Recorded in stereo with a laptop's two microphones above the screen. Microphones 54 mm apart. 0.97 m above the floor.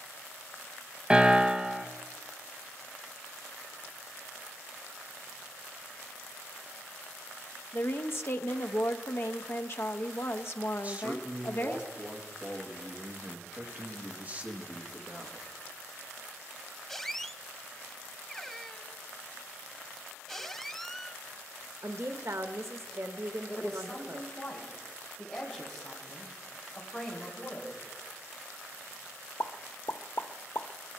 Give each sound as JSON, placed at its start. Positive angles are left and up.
{"t": 1.1, "sound": "a piano", "side_deg": -20, "distance_m": 0.6}
{"t": 7.7, "sound": "a woman speaking", "side_deg": 50, "distance_m": 0.7}
{"t": 10.8, "sound": "a man speaking", "side_deg": -30, "distance_m": 1.8}
{"t": 16.9, "sound": "a squeak", "side_deg": 5, "distance_m": 0.7}
{"t": 21.8, "sound": "a woman speaking", "side_deg": -60, "distance_m": 0.9}
{"t": 23.5, "sound": "a woman speaking", "side_deg": 15, "distance_m": 4.0}
{"t": 29.4, "sound": "a pop", "side_deg": 65, "distance_m": 0.9}